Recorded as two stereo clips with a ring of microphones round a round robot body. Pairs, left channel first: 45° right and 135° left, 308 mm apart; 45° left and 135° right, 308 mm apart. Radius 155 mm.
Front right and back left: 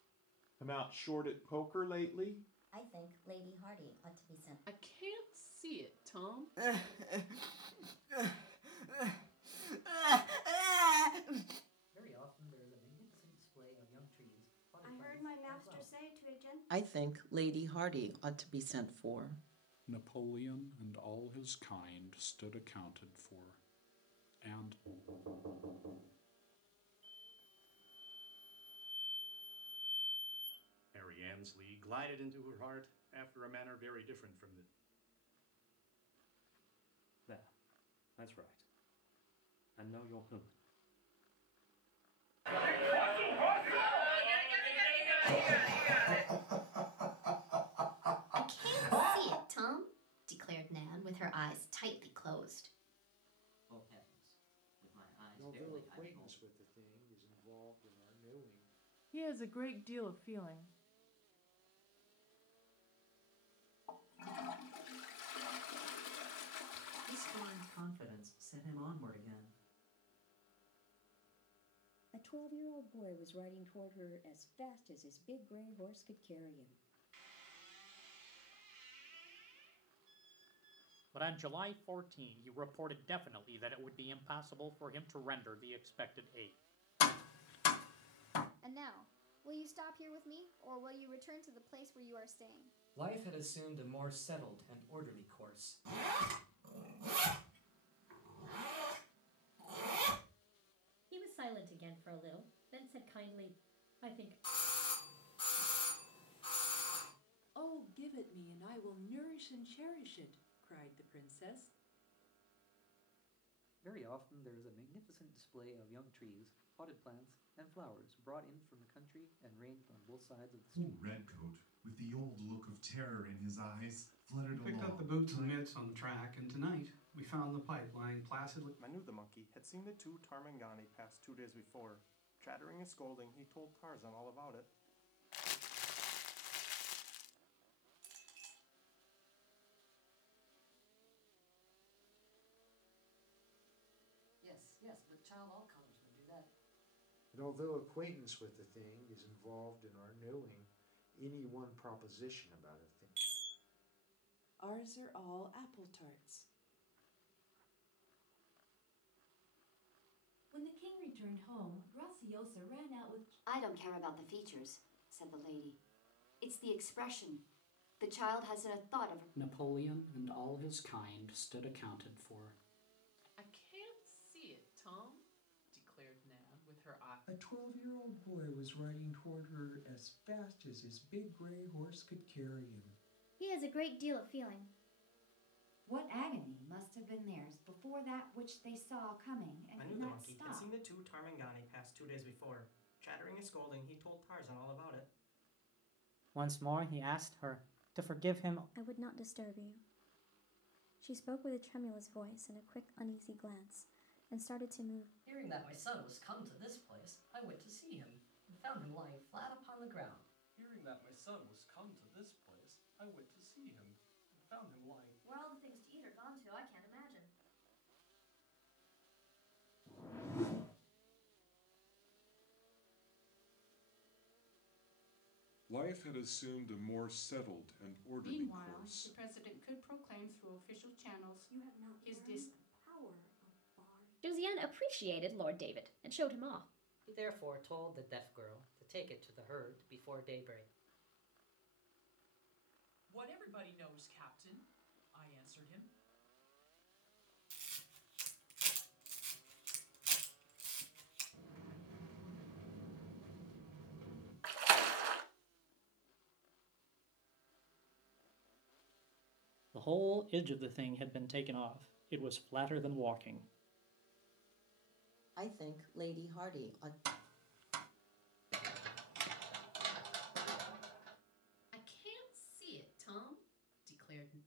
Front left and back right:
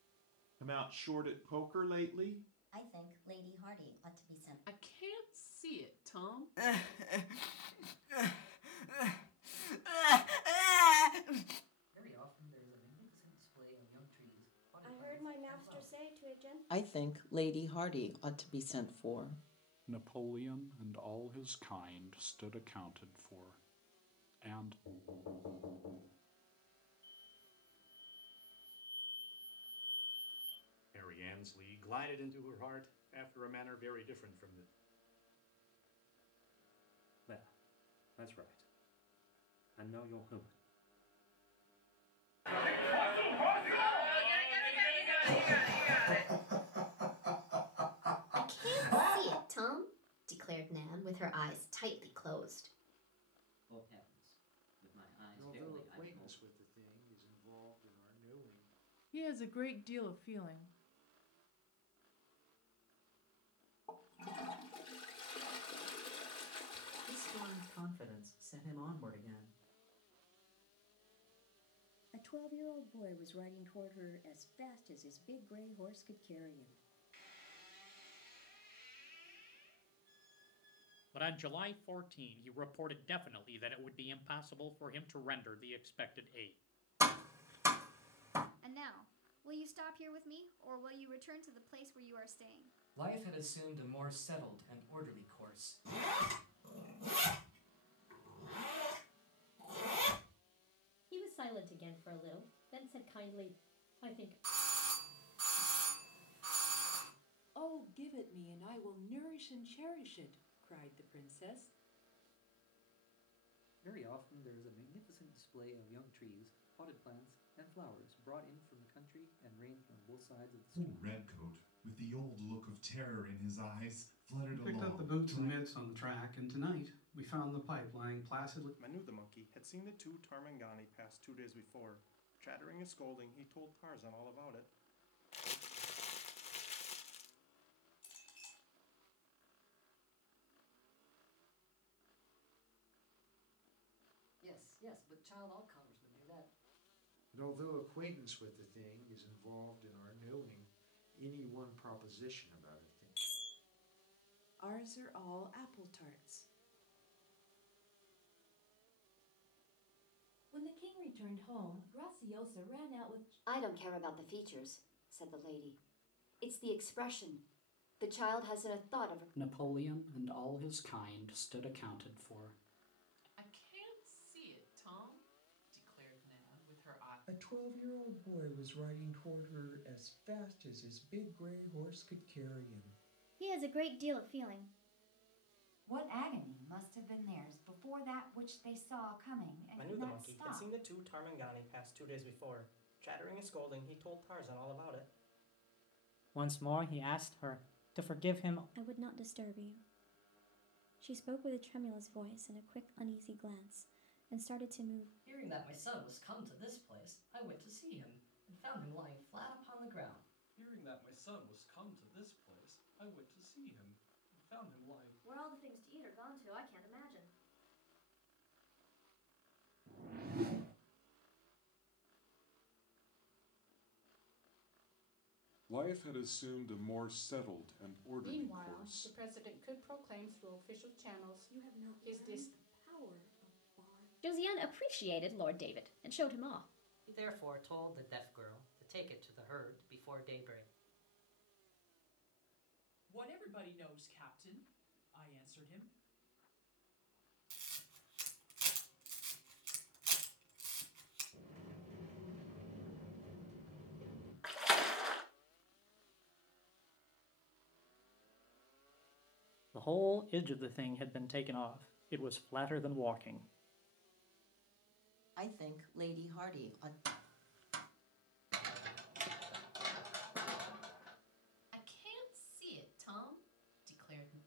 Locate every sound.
0.6 s a man speaking: 125° right, 0.9 m
2.7 s a woman speaking: 140° right, 2.5 m
4.7 s a woman speaking: 60° left, 1.0 m
6.6 s crying: 60° left, 0.7 m
11.9 s a man speaking: 125° right, 3 m
14.8 s a woman speaking: 65° right, 1.9 m
16.7 s a woman speaking: 110° left, 0.7 m
19.9 s a man speaking: 50° right, 0.7 m
24.9 s knocking: 95° left, 1.4 m
27.0 s an explosion: 165° left, 2.0 m
30.9 s a man speaking: 100° left, 1.6 m
37.3 s a man speaking: straight ahead, 0.9 m
42.5 s a shout: 130° left, 4 m
45.2 s laughter: 170° left, 4.5 m
48.4 s a woman speaking: 145° left, 2.5 m
53.7 s a man speaking: 160° left, 5.5 m
55.3 s a man speaking: 165° right, 1.5 m
59.1 s a woman speaking: 35° left, 0.7 m
63.9 s a toilet flushing: 30° right, 1.3 m
67.1 s a man speaking: 140° left, 2.5 m
72.1 s a woman speaking: 15° left, 0.9 m
77.1 s a squeak: 160° left, 5.5 m
81.1 s a man speaking: 65° left, 0.6 m
87.0 s tapping: 55° right, 1.3 m
88.6 s a woman speaking: 150° right, 0.8 m
93.0 s a man speaking: 155° right, 2.5 m
95.8 s a zipper: 155° left, 4.5 m
101.1 s a woman speaking: 110° left, 1.3 m
104.4 s a doorbell: 115° right, 2 m
107.5 s a woman speaking: 15° right, 1.4 m
113.8 s a man speaking: 40° left, 1.2 m
120.7 s a man speaking: 160° left, 6 m
124.5 s a man speaking: 120° left, 4.5 m
128.8 s a man speaking: 30° left, 0.9 m
135.3 s crumpling: 25° right, 0.6 m
138.0 s a clink: 120° left, 2.5 m
144.4 s a man speaking: 135° left, 4 m
147.3 s a man speaking: 145° right, 1.9 m
153.2 s a chime: 115° left, 3 m
154.6 s a woman speaking: 15° left, 1.3 m
160.5 s a woman speaking: 150° left, 3 m
163.5 s a woman speaking: 30° right, 1.6 m
169.3 s a man speaking: 10° right, 1.5 m
173.4 s a woman speaking: 140° right, 3 m
177.3 s a woman speaking: 75° right, 1.9 m
183.4 s a woman speaking: 85° right, 1.2 m
185.9 s a woman speaking: 165° right, 3 m
189.8 s a man speaking: 65° right, 2.0 m
196.3 s a man speaking: 85° left, 0.6 m
198.8 s a woman speaking: 110° right, 0.6 m
205.3 s a man speaking: 155° left, 5.5 m
210.6 s a man speaking: 115° left, 3.5 m
215.2 s a woman speaking: 140° left, 5 m
219.9 s a whoosh: 120° right, 0.9 m
225.7 s a man speaking: 20° right, 1.1 m
228.2 s a woman speaking: 60° right, 1.9 m
231.5 s a woman speaking: 170° left, 1.4 m
234.2 s a woman speaking: 90° left, 0.7 m
237.1 s a man speaking: 165° right, 1.7 m
243.1 s a woman speaking: 110° left, 3 m
247.5 s a camera shutter: 170° right, 2.5 m
251.3 s a sliding door: 155° left, 2 m
254.4 s a splash: 135° left, 1.1 m
259.7 s a man speaking: 120° left, 0.6 m
265.4 s a woman speaking: 150° right, 1.5 m
267.1 s tapping: 170° left, 0.7 m
268.5 s footsteps: 160° right, 0.7 m; by 271.2 s 135° left, 2 m
271.7 s a woman speaking: 100° right, 2.5 m